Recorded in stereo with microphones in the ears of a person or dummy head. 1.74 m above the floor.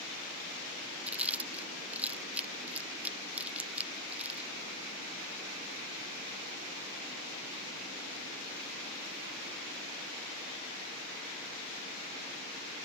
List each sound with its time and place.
1.1 s chewing: 10° right (ahead or behind)